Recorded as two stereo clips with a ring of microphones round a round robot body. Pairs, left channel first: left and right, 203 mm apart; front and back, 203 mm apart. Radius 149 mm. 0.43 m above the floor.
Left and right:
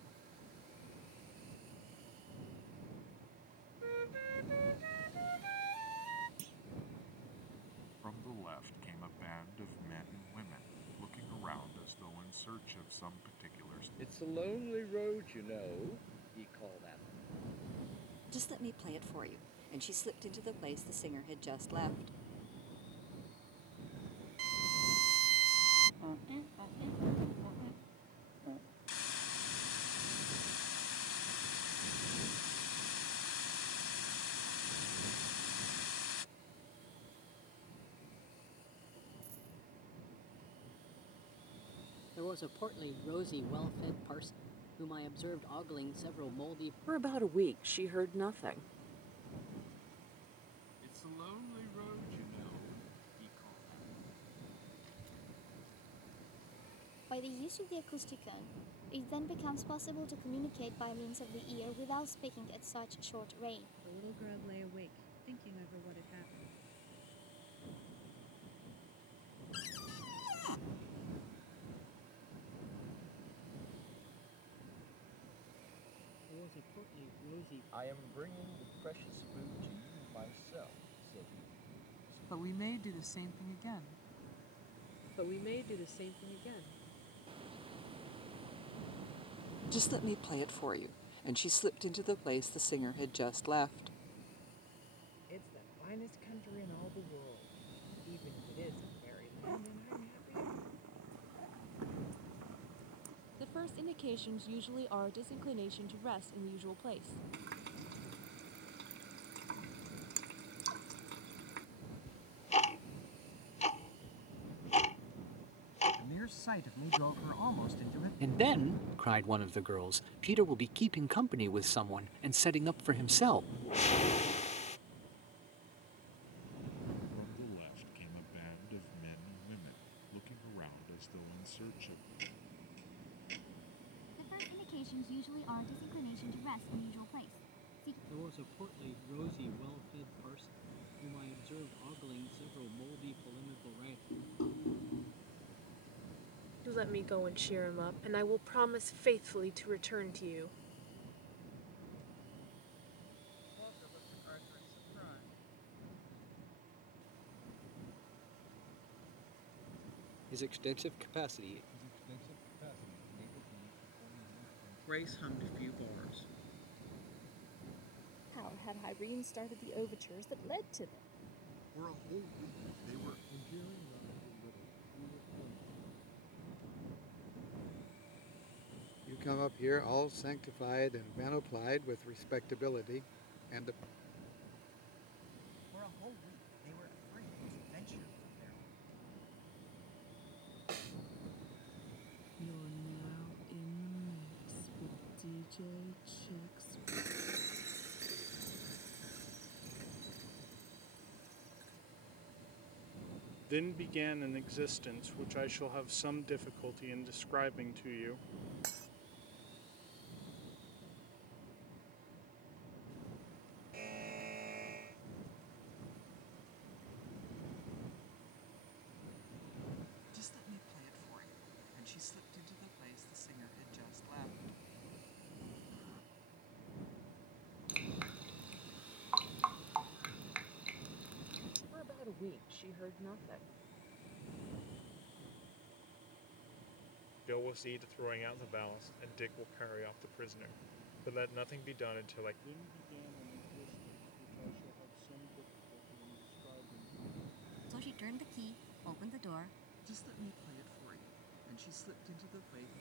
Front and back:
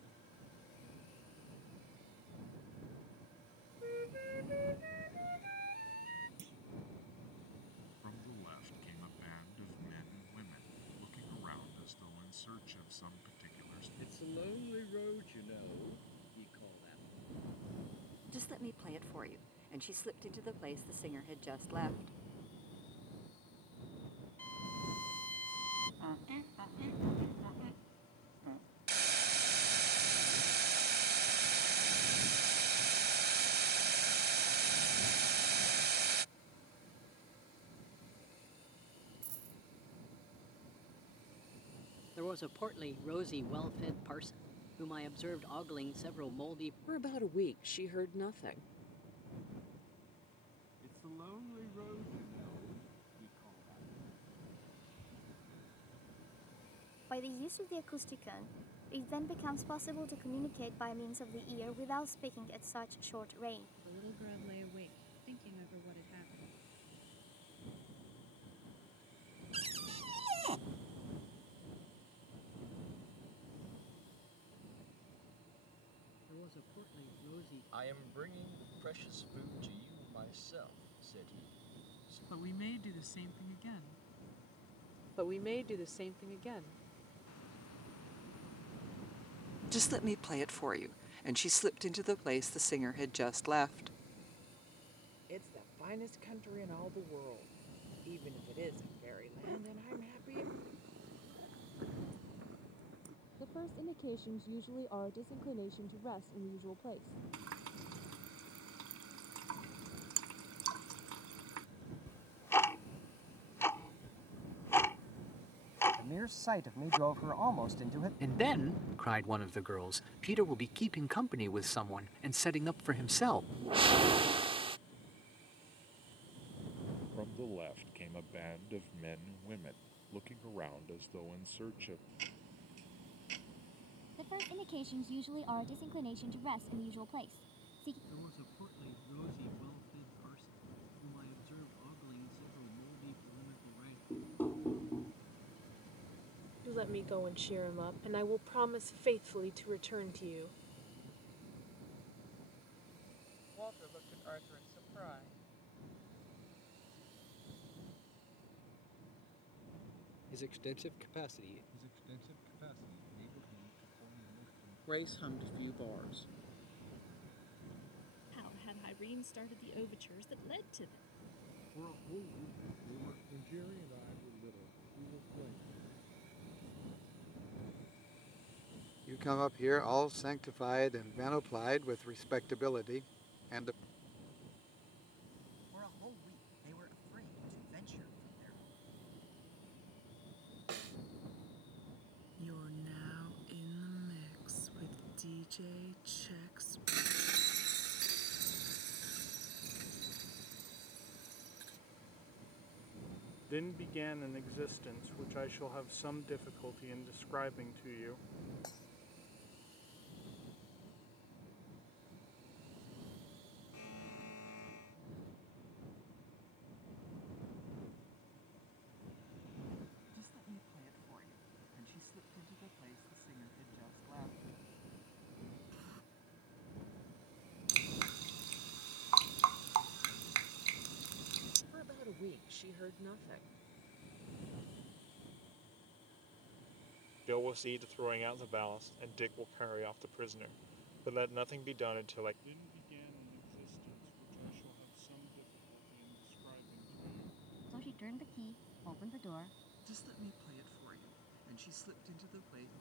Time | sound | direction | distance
3.8 | a flute | 115° right | ?
6.4 | a clunk | 125° right | ?
8.0 | a man speaking | 10° left | ?
14.0 | a man speaking | 5° left | ?
18.3 | a woman speaking | 105° right | ?
24.4 | a violin | 85° right | ?
26.0 | a squeak | 165° right | ?
28.9 | a hiss | 135° left | ?
39.2 | a dropped coin | 160° right | ?
42.2 | a man speaking | 80° left | ?
46.9 | a woman speaking | 15° right | ?
50.8 | a man speaking | 95° right | ?
54.8 | a child speaking | 75° right | ?
57.1 | a woman speaking | 70° left | ?
63.8 | a woman speaking | 140° right | ?
69.5 | a cupboard door | 120° left | ?
76.3 | a man speaking | 35° left | ?
77.7 | a man speaking | 170° right | ?
82.3 | a woman speaking | 15° left | ?
85.2 | a woman speaking | 90° left | ?
87.3 | a hiss | 25° right | ?
89.7 | a woman speaking | 90° left | ?
95.3 | a woman speaking | 135° left | ?
99.4 | a cat meowing | 125° right | ?
103.4 | a woman speaking | 80° right | ?
107.3 | a running tap | 145° right | ?
112.1 | ticking | 70° left | ?
116.0 | a man speaking | 105° left | ?
118.2 | a man speaking | 90° right | ?
123.5 | a whoosh | 130° left | ?
127.2 | a man speaking | 100° left | ?
132.1 | ticking | 150° right | ?
134.2 | a woman speaking | 115° left | ?
138.1 | a man speaking | 30° right | ?
144.1 | knocking | 80° left | ?
146.7 | a woman speaking | 120° right | ?
153.6 | a woman speaking | 85° left | ?
160.3 | a man speaking | 45° right | ?
161.7 | a man speaking | 145° right | ?
164.9 | a woman speaking | 65° left | ?
168.3 | a woman speaking | 15° left | ?
171.7 | a man speaking | 75° right | ?
173.3 | a man speaking | 145° left | ?
179.1 | a man speaking | 85° left | ?
183.8 | an explosion | 5° right | ?
185.7 | a man speaking | 140° right | ?
190.7 | a snare drum | 140° right | ?
192.4 | a woman speaking | 165° left | ?
196.9 | dishes clattering | 170° right | ?
203.5 | a man speaking | 75° right | ?
208.6 | breaking glass | 75° right | ?
213.7 | a buzzer | 40° right | ?
220.1 | a woman speaking | 95° right | ?
225.7 | a sliding door | 170° right | ?
227.7 | dripping | 175° right | ?
231.7 | a woman speaking | 175° right | ?
237.3 | a man speaking | 125° left | ?
242.4 | a man speaking | 165° right | ?
247.7 | a woman speaking | 85° right | ?
249.8 | a woman speaking | 145° right | ?